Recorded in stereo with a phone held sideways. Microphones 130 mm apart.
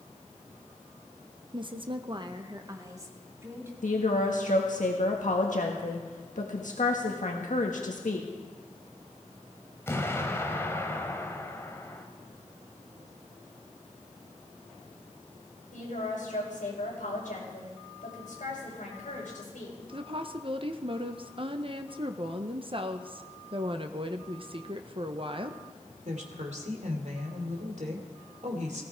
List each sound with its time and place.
1.5 s a woman speaking: 35° right (ahead or behind), 0.7 m; by 3.7 s 20° right (ahead or behind), 3 m
3.8 s a woman speaking: 75° left (ahead or behind), 1.5 m
9.9 s an explosion: 20° left (ahead or behind), 1.6 m
15.7 s a woman speaking: 80° left, 5 m
19.9 s a woman speaking: 45° right (ahead or behind), 0.8 m
26.1 s a woman speaking: 65° right (ahead or behind), 2.5 m